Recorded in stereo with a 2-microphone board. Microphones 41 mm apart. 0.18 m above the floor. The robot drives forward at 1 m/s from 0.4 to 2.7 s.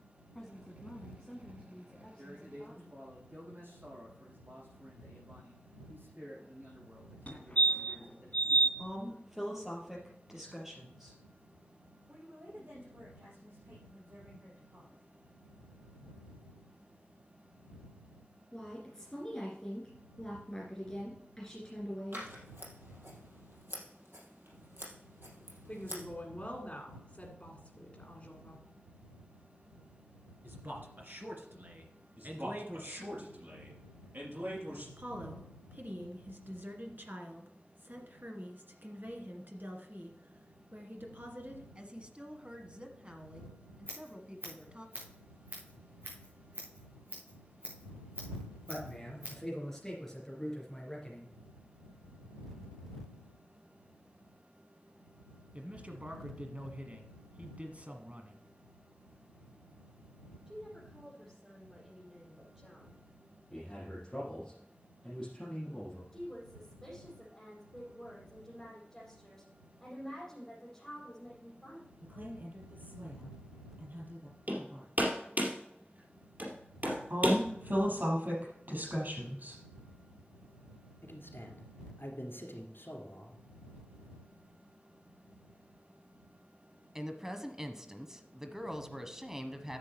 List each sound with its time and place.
0.3 s a woman speaking: 10° left (ahead or behind), 1.2 m; by 3.0 s 5° left (ahead or behind), 3 m
2.1 s a man speaking: 70° right (ahead or behind), 6.5 m; by 8.3 s 65° right (ahead or behind), 6.5 m
7.3 s a fire alarm: 35° left (ahead or behind), 2.5 m
8.8 s a woman speaking: 10° right (ahead or behind), 3.5 m
12.1 s a woman speaking: 70° right (ahead or behind), 5 m
18.5 s a woman speaking: 15° left (ahead or behind), 3 m
22.1 s scissors: 75° right (ahead or behind), 3 m
25.7 s a woman speaking: 35° left (ahead or behind), 1.6 m
30.4 s a man speaking: 60° right (ahead or behind), 2.5 m
32.2 s a man speaking: 65° right (ahead or behind), 4 m
35.0 s a woman speaking: 55° right (ahead or behind), 2 m
41.8 s a woman speaking: 30° right (ahead or behind), 1.3 m
43.9 s scissors: 60° right (ahead or behind), 5 m
48.7 s a man speaking: 10° left (ahead or behind), 3.5 m
55.5 s a man speaking: 40° right (ahead or behind), 1.4 m
60.5 s a woman speaking: 10° right (ahead or behind), 5.5 m
63.5 s a man speaking: 5° left (ahead or behind), 5 m
66.1 s a woman speaking: 10° left (ahead or behind), 6.5 m
72.0 s a woman speaking: 50° right (ahead or behind), 5.5 m
74.5 s hammering: 50° right (ahead or behind), 3 m
77.1 s a woman speaking: 55° right (ahead or behind), 5 m
81.0 s a man speaking: 70° left (ahead or behind), 2.5 m
87.0 s a woman speaking: 15° right (ahead or behind), 1.0 m